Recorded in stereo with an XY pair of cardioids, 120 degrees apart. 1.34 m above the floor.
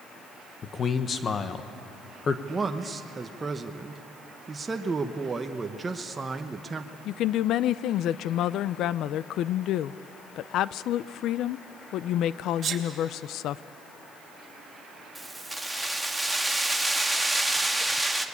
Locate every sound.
0.6 s a man speaking: 35° left, 1.3 m
2.5 s a man speaking: 25° right, 1.1 m
7.0 s a woman speaking: 65° left, 0.6 m
12.6 s a sneeze: 45° right, 3 m
15.2 s keys jangling: 5° right, 1.6 m